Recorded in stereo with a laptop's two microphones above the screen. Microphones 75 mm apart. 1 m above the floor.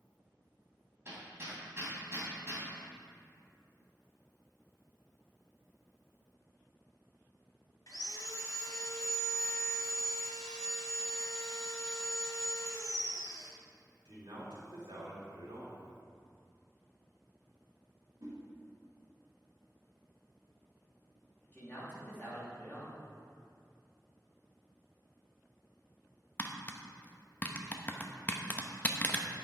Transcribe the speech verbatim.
Do not put the down and put it on. Do not put the down and put it on.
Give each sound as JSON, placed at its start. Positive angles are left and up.
{"t": 1.1, "sound": "hammering", "side_deg": -30, "distance_m": 2.5}
{"t": 7.9, "sound": "sawing", "side_deg": 55, "distance_m": 1.3}
{"t": 14.1, "sound": "a man speaking", "side_deg": -80, "distance_m": 3.0}
{"t": 18.2, "sound": "a whoosh", "side_deg": -55, "distance_m": 3.0}
{"t": 21.5, "sound": "a man speaking", "side_deg": 25, "distance_m": 2.5}
{"t": 26.4, "sound": "tapping", "side_deg": 20, "distance_m": 0.7}